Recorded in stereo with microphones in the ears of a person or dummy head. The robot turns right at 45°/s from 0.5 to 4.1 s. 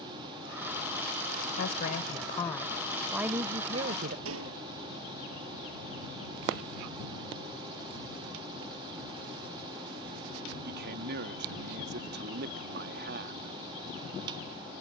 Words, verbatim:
Ask Randy and Pond. Why need you here if you don't? He came nearer to me as if to lick my hand.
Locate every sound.
1.6 s a woman speaking: 115° left; by 4.2 s 130° right
4.2 s a door slam: 85° right
10.7 s a man speaking: 55° right (ahead or behind)